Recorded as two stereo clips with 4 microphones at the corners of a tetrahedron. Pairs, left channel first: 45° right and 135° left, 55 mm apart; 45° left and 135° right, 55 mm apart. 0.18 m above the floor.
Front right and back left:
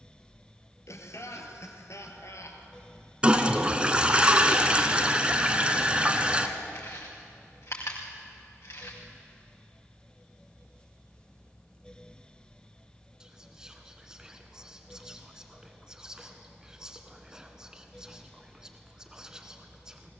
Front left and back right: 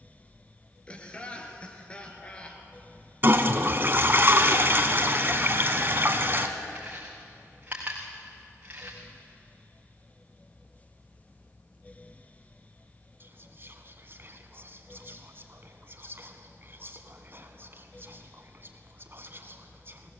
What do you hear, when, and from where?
0.9 s laughter: 25° right, 3 m
3.2 s a toilet flushing: 160° right, 1.3 m
6.8 s chewing: 75° right, 4 m
13.2 s whispering: 150° right, 1.7 m